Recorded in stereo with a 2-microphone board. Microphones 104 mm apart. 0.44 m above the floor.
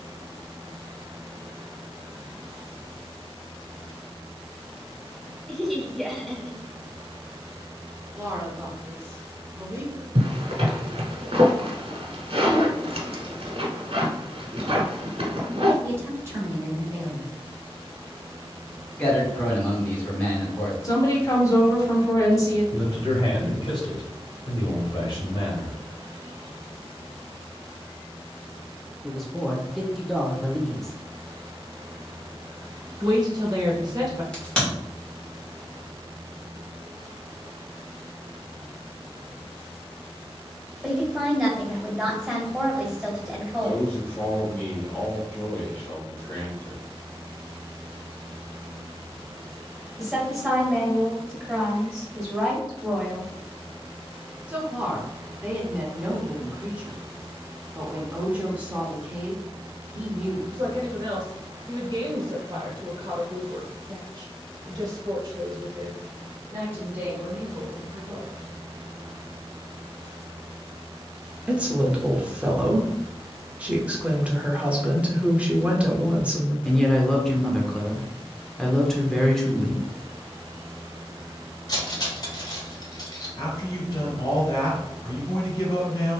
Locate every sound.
5.5 s a woman speaking: centre (ahead or behind), 1.1 m
8.1 s a man speaking: 25° right (ahead or behind), 0.7 m
10.2 s a zipper: 65° right (ahead or behind), 0.8 m
15.8 s a woman speaking: 25° right (ahead or behind), 1.6 m
19.0 s a man speaking: 15° left (ahead or behind), 1.4 m
20.8 s a woman speaking: 30° left (ahead or behind), 1.2 m
22.7 s a man speaking: 50° left (ahead or behind), 1.9 m
29.0 s a man speaking: centre (ahead or behind), 0.8 m
33.0 s a woman speaking: 40° right (ahead or behind), 1.1 m
34.3 s a crack: 10° left (ahead or behind), 1.6 m
40.8 s a woman speaking: 5° right (ahead or behind), 1.9 m
43.6 s a man speaking: 20° left (ahead or behind), 1.3 m
50.0 s a woman speaking: centre (ahead or behind), 1.9 m
54.5 s a woman speaking: 15° right (ahead or behind), 1.0 m
60.5 s a woman speaking: 40° right (ahead or behind), 1.1 m
66.5 s a woman speaking: 15° right (ahead or behind), 1.2 m
71.5 s a woman speaking: 10° right (ahead or behind), 0.7 m
76.7 s a woman speaking: 5° left (ahead or behind), 0.8 m
81.7 s cutlery clinking: 40° left (ahead or behind), 0.8 m
83.4 s a man speaking: 45° left (ahead or behind), 1.6 m